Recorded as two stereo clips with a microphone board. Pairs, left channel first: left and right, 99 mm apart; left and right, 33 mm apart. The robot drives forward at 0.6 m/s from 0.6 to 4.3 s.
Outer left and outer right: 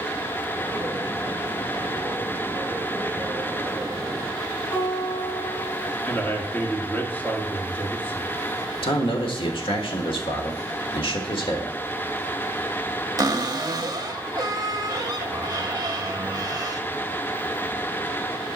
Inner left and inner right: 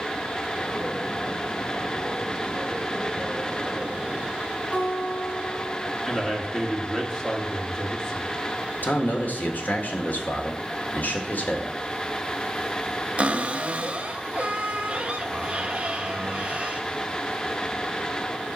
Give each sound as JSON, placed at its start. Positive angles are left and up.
{"t": 4.7, "sound": "a guitar", "side_deg": 70, "distance_m": 4.5}
{"t": 6.1, "sound": "a man speaking", "side_deg": 20, "distance_m": 1.5}
{"t": 8.8, "sound": "a man speaking", "side_deg": 65, "distance_m": 1.5}
{"t": 13.2, "sound": "a cupboard door", "side_deg": -35, "distance_m": 0.8}